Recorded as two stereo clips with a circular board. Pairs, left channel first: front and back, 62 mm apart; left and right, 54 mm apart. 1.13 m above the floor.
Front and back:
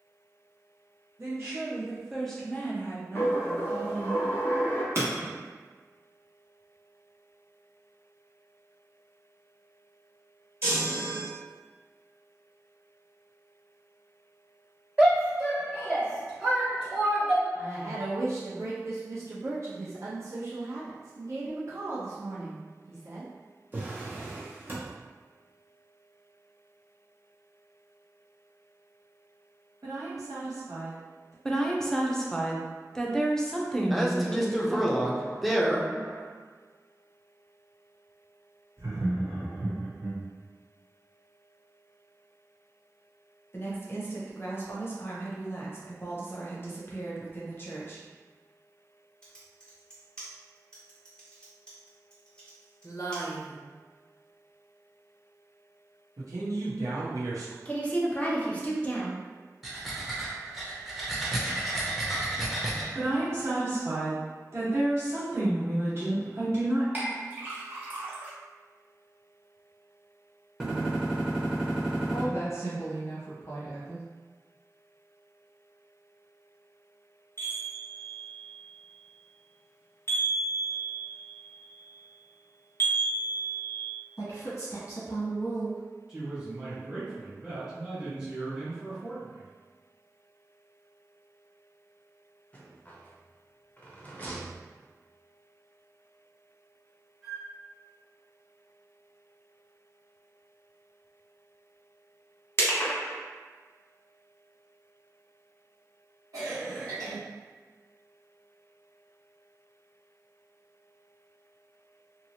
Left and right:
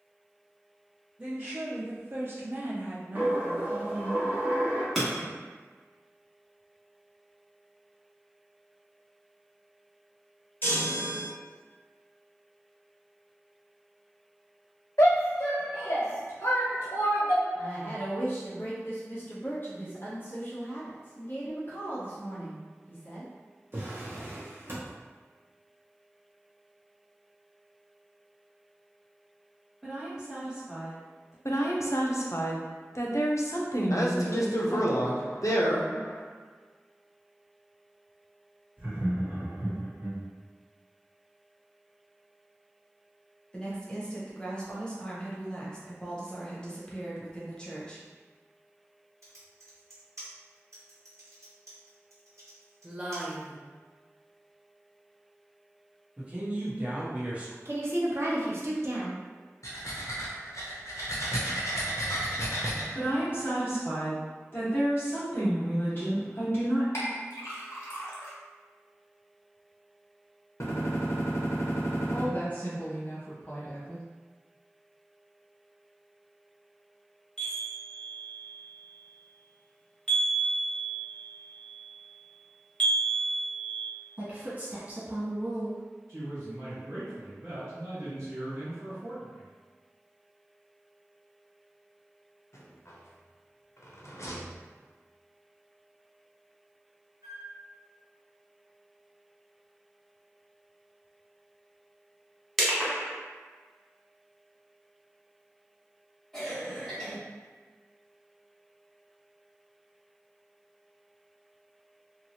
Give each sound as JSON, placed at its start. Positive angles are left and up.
{"t": 1.2, "sound": "a woman speaking", "azimuth_deg": -145, "distance_m": 0.7}
{"t": 3.1, "sound": "a dropped coin", "azimuth_deg": -50, "distance_m": 0.9}
{"t": 5.0, "sound": "breaking glass", "azimuth_deg": -170, "distance_m": 1.4}
{"t": 10.6, "sound": "a chime", "azimuth_deg": 135, "distance_m": 1.4}
{"t": 15.0, "sound": "a shout", "azimuth_deg": 115, "distance_m": 1.2}
{"t": 17.6, "sound": "a woman speaking", "azimuth_deg": 140, "distance_m": 0.7}
{"t": 23.7, "sound": "a drawer", "azimuth_deg": -125, "distance_m": 0.7}
{"t": 29.8, "sound": "a woman speaking", "azimuth_deg": -165, "distance_m": 1.5}
{"t": 31.4, "sound": "a woman speaking", "azimuth_deg": 80, "distance_m": 0.5}
{"t": 33.9, "sound": "a man speaking", "azimuth_deg": 90, "distance_m": 0.6}
{"t": 38.8, "sound": "laughter", "azimuth_deg": -140, "distance_m": 1.2}
{"t": 43.5, "sound": "a woman speaking", "azimuth_deg": 25, "distance_m": 0.7}
{"t": 49.2, "sound": "typing on a keyboard", "azimuth_deg": -75, "distance_m": 1.0}
{"t": 52.8, "sound": "a woman speaking", "azimuth_deg": -25, "distance_m": 0.8}
{"t": 56.2, "sound": "a man speaking", "azimuth_deg": -155, "distance_m": 1.0}
{"t": 57.6, "sound": "a woman speaking", "azimuth_deg": -65, "distance_m": 0.6}
{"t": 59.6, "sound": "breathing", "azimuth_deg": 95, "distance_m": 0.7}
{"t": 63.0, "sound": "a woman speaking", "azimuth_deg": 135, "distance_m": 1.1}
{"t": 66.9, "sound": "a clink", "azimuth_deg": 120, "distance_m": 1.3}
{"t": 70.6, "sound": "a gunshot", "azimuth_deg": 100, "distance_m": 0.8}
{"t": 72.1, "sound": "a woman speaking", "azimuth_deg": 35, "distance_m": 0.7}
{"t": 77.4, "sound": "a chime", "azimuth_deg": 20, "distance_m": 0.8}
{"t": 84.2, "sound": "a woman speaking", "azimuth_deg": -30, "distance_m": 1.3}
{"t": 86.1, "sound": "a man speaking", "azimuth_deg": -100, "distance_m": 1.8}
{"t": 92.5, "sound": "a rattle", "azimuth_deg": 65, "distance_m": 0.5}
{"t": 97.2, "sound": "a flute", "azimuth_deg": -85, "distance_m": 1.2}
{"t": 102.6, "sound": "crushing", "azimuth_deg": 10, "distance_m": 1.0}
{"t": 106.3, "sound": "a cough", "azimuth_deg": 170, "distance_m": 1.5}